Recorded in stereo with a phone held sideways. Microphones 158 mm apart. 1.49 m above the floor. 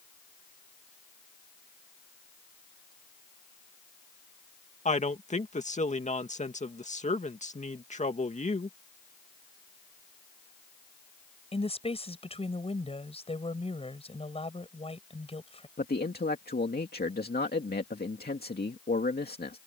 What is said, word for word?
I don't think the silly nonsense of the servants need trouble you. In the spaces between the windows, there were mirrors in elaborate white and gilt frames. But the intellectual nature does not admit of intensity or remissness.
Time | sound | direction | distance
4.8 | a woman speaking | 50° left (ahead or behind) | ?
11.5 | a woman speaking | 40° left (ahead or behind) | ?
15.8 | a man speaking | 85° left | ?